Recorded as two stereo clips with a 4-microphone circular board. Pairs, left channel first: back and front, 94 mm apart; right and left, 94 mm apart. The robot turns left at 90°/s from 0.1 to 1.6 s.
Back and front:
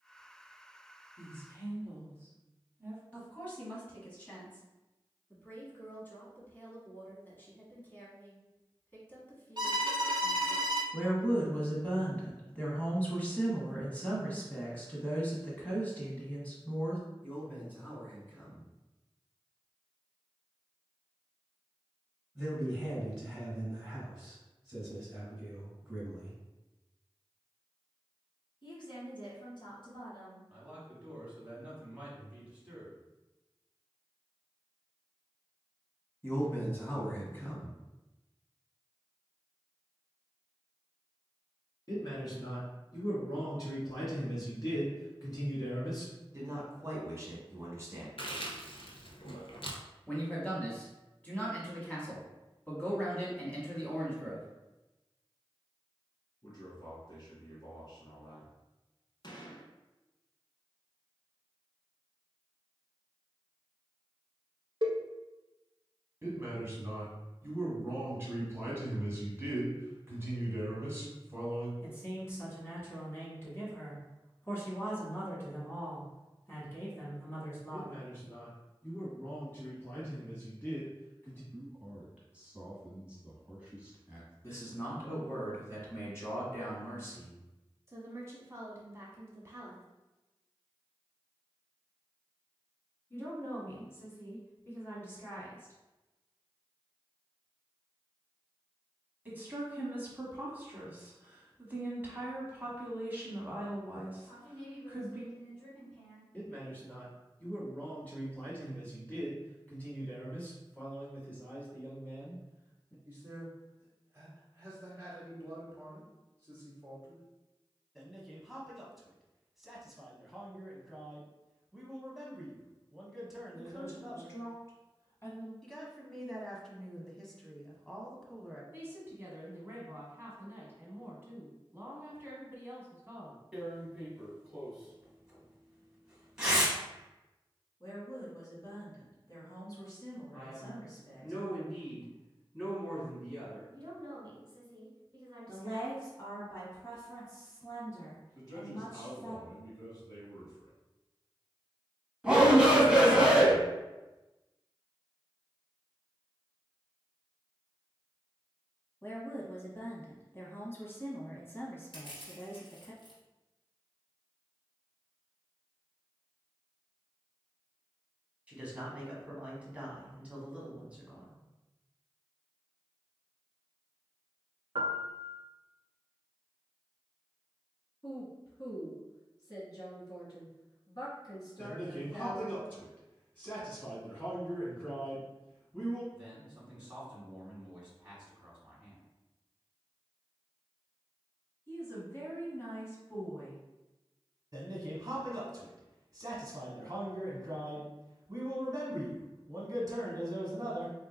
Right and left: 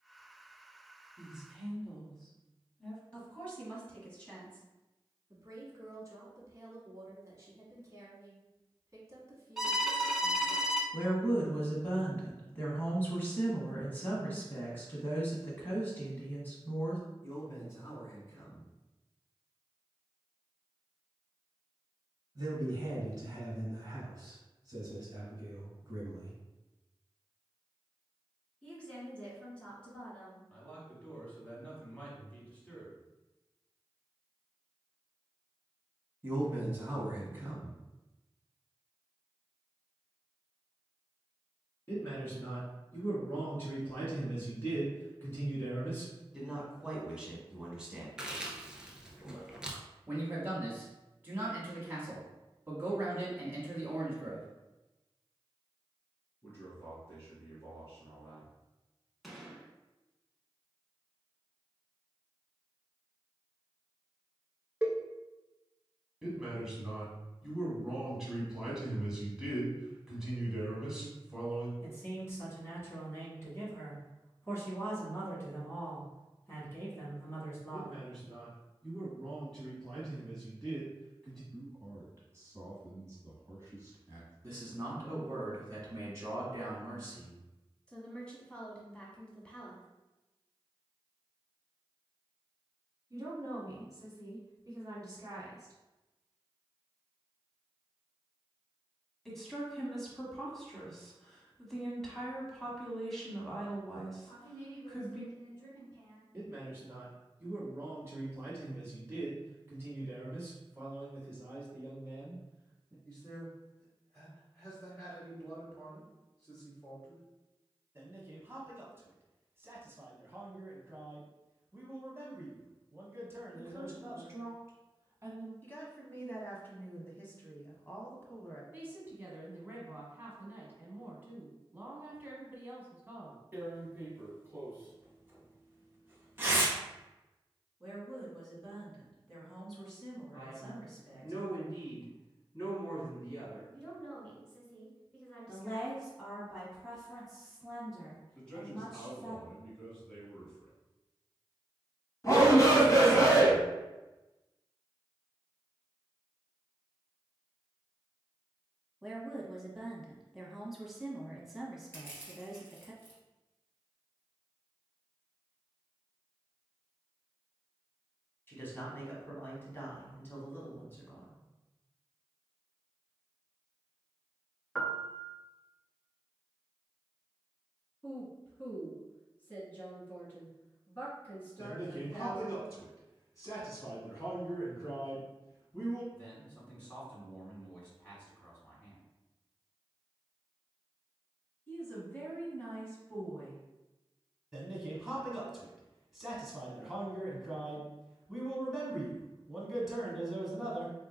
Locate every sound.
1.2 s a woman speaking: 30° left, 1.1 m; by 3.0 s 10° right, 1.1 m
3.1 s a woman speaking: 140° right, 1.4 m
5.3 s a woman speaking: 125° left, 1.2 m
9.6 s a violin: 5° left, 0.7 m
10.9 s a woman speaking: 125° right, 1.0 m
17.2 s a man speaking: 120° right, 1.5 m
22.4 s a man speaking: 85° left, 1.6 m
28.6 s a woman speaking: 165° right, 1.8 m
30.5 s a man speaking: 45° right, 1.2 m
36.2 s a man speaking: 135° left, 1.1 m
41.9 s a man speaking: 150° right, 1.9 m
46.3 s a man speaking: 15° left, 1.2 m
48.2 s chewing: 170° left, 0.7 m
50.1 s a man speaking: 125° left, 1.4 m
56.4 s a man speaking: 145° right, 1.7 m
59.2 s a gunshot: straight behind, 0.9 m
64.8 s a cowbell: 20° left, 0.7 m
66.2 s a man speaking: 10° left, 1.4 m
71.8 s a man speaking: 135° right, 1.8 m
77.7 s a man speaking: 170° right, 1.4 m
81.5 s a man speaking: 65° left, 1.5 m
84.4 s a man speaking: 135° left, 1.3 m
87.9 s a woman speaking: 20° right, 1.1 m
93.1 s a woman speaking: 125° left, 1.6 m
99.2 s a woman speaking: 10° right, 1.2 m
104.2 s a woman speaking: 125° right, 1.5 m
106.3 s a man speaking: 125° left, 1.4 m
113.0 s a man speaking: 25° right, 1.2 m
118.0 s a man speaking: 85° left, 1.0 m
123.5 s a woman speaking: 135° left, 1.3 m
125.6 s a woman speaking: 100° right, 1.0 m
128.7 s a woman speaking: 40° left, 1.1 m
133.5 s tearing paper: 70° left, 1.4 m
137.8 s a woman speaking: 175° right, 1.9 m
140.3 s a man speaking: 120° right, 1.9 m
143.7 s a woman speaking: 10° right, 1.4 m
145.5 s a woman speaking: 175° left, 1.4 m
148.3 s a man speaking: 165° right, 1.8 m
152.2 s a shout: 70° right, 1.4 m
159.0 s a woman speaking: 175° left, 1.0 m
161.9 s crushing: 155° right, 1.9 m
168.5 s a man speaking: 55° right, 1.2 m
174.8 s a piano: 5° right, 0.5 m
178.0 s a woman speaking: 155° right, 1.9 m
181.6 s a man speaking: 120° right, 1.9 m
186.1 s a man speaking: 60° right, 1.2 m
191.7 s a woman speaking: 145° right, 1.4 m
194.5 s a man speaking: straight ahead, 1.4 m